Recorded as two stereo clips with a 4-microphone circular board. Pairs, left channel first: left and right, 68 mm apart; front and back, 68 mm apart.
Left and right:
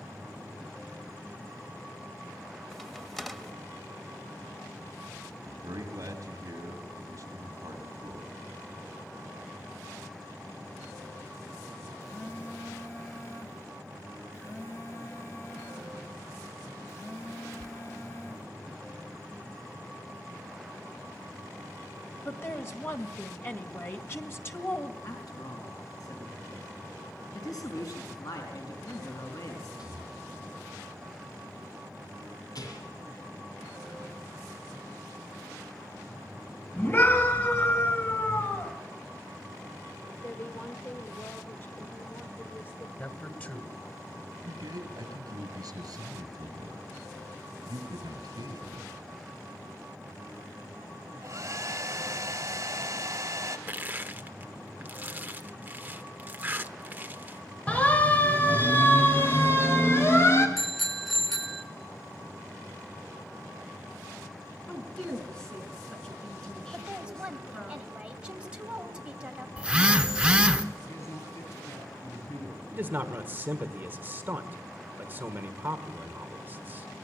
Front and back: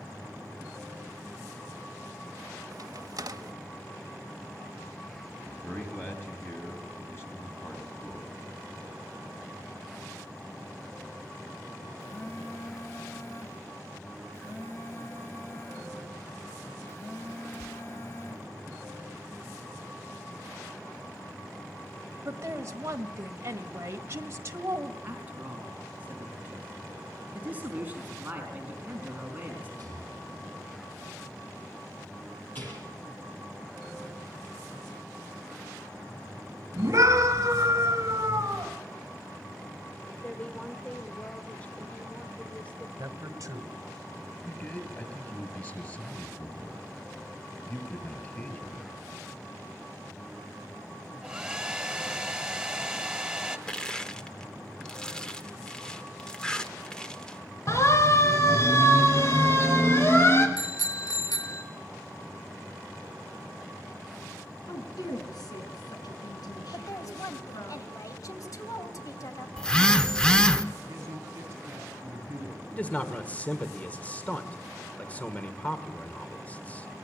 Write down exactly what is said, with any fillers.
Very glad to hear this part of the Lord. But there's one thing anyway, Jim's too old after all, said the Major. The dissolution of life may be tender or later. There be one thing in the world which can be more hideous than Chapter two. Okay, I think you would be so sorry for her. You did not hate her. He does not run sympathy as a stunt, like so many popular novelists.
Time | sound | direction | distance
2.7 | a crack | 175° left | 1.0 m
5.4 | a man speaking | 50° right | 3.5 m
12.0 | a phone buzzing | 45° left | 2.0 m
17.5 | tearing paper | 60° right | 1.7 m
22.2 | a woman speaking | 135° left | 1.7 m
25.0 | a man speaking | 115° left | 4.5 m
29.8 | a rattle | 65° left | 7.5 m
36.8 | a scream | 145° left | 3 m
40.1 | a woman speaking | 55° left | 1.3 m
43.0 | a man speaking | 150° left | 2 m
44.5 | a man speaking | 65° right | 6 m
51.2 | a hair dryer | 100° right | 2 m
53.7 | crushing | 65° right | 0.9 m
57.7 | a siren | 25° left | 3 m
60.6 | a bicycle bell | 5° right | 3.5 m
64.7 | a woman speaking | 10° left | 5 m
66.7 | a woman speaking | 20° right | 2.5 m
69.6 | a phone buzzing | 50° right | 1.0 m
70.9 | a man speaking | 125° left | 8 m
72.7 | a man speaking | 50° right | 1.6 m